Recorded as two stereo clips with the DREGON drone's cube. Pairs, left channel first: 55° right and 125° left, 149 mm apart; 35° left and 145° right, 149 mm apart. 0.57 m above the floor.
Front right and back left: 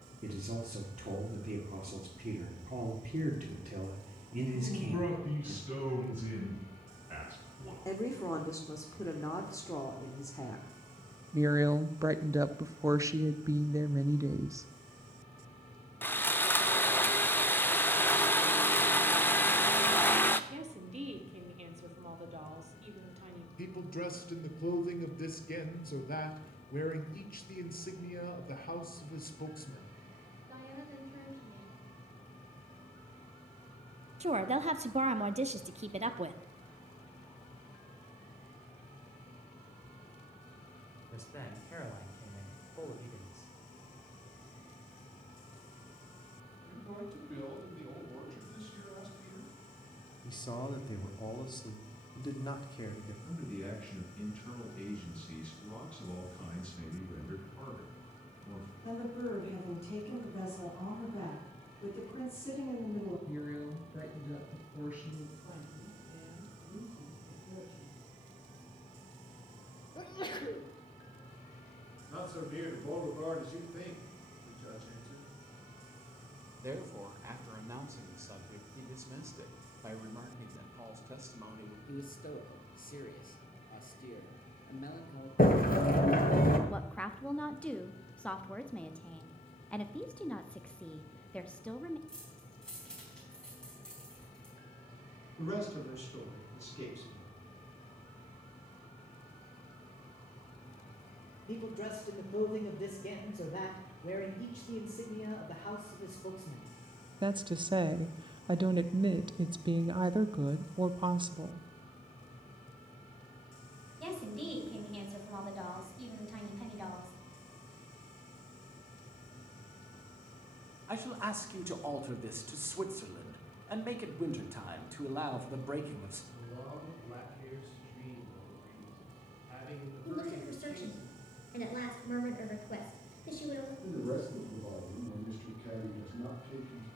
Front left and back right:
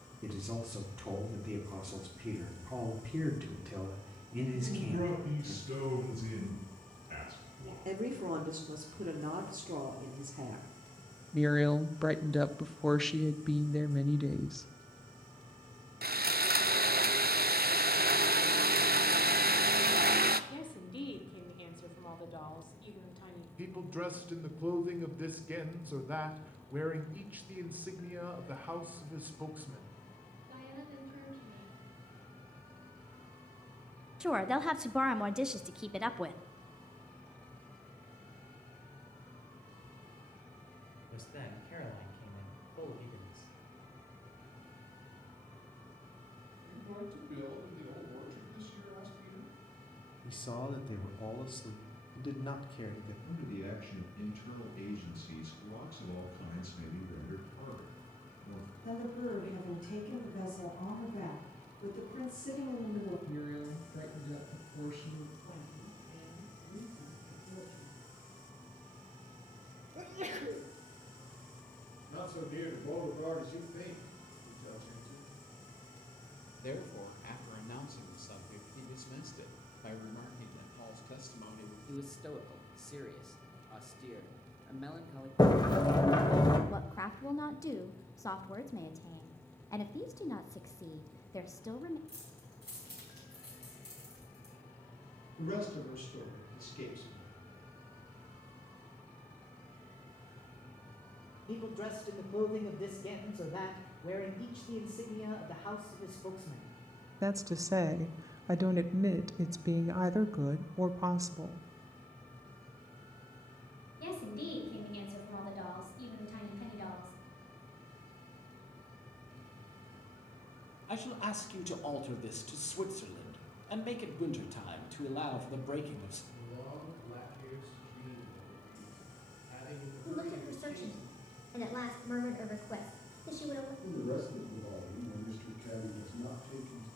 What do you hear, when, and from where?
0.2 s a man speaking: 145° left, 1.9 m
4.5 s a man speaking: 160° right, 4.5 m
7.8 s a woman speaking: 125° right, 1.5 m
11.3 s a woman speaking: 120° left, 0.6 m
16.0 s sawing: 135° right, 0.6 m
20.5 s a woman speaking: 90° left, 1.7 m
23.6 s a man speaking: 65° right, 1.5 m
30.5 s a woman speaking: 165° right, 3 m
34.2 s a woman speaking: 130° left, 0.8 m
41.1 s a man speaking: 15° left, 2 m
46.6 s a man speaking: 145° right, 5 m
50.2 s a man speaking: 5° right, 1.6 m
53.2 s a man speaking: 25° left, 6 m
58.8 s a woman speaking: 15° left, 7 m
63.2 s a woman speaking: 40° left, 8.5 m
65.4 s a woman speaking: 15° left, 5 m
70.0 s a sneeze: 110° right, 1.6 m
72.1 s a man speaking: 35° left, 6 m
76.6 s a woman speaking: 55° left, 1.9 m
81.9 s a man speaking: 50° right, 1.6 m
85.4 s a sliding door: 30° right, 1.6 m
86.7 s a woman speaking: 15° left, 0.7 m
92.1 s keys jangling: 30° left, 4 m
95.4 s a man speaking: 15° left, 6.5 m
101.5 s a man speaking: 20° right, 1.6 m
107.2 s a woman speaking: 160° left, 0.7 m
114.0 s a woman speaking: 35° left, 4.5 m
120.9 s a man speaking: 55° left, 1.6 m
126.3 s a man speaking: 40° left, 7 m
130.1 s a woman speaking: 35° right, 2.0 m
133.8 s a man speaking: 20° left, 8 m